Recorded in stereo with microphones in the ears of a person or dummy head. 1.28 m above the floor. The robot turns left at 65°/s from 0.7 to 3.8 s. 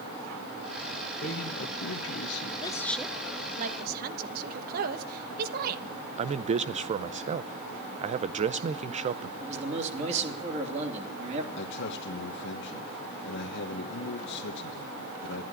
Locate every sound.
1.2 s a man speaking: 135° left, 1.6 m; by 2.5 s 50° left, 1.6 m
2.6 s a woman speaking: 25° left, 1.3 m; by 6.0 s 55° right, 1.3 m
6.2 s a man speaking: 35° right (ahead or behind), 0.6 m
9.4 s a man speaking: 40° right (ahead or behind), 3 m
11.6 s a man speaking: 65° left (ahead or behind), 1.4 m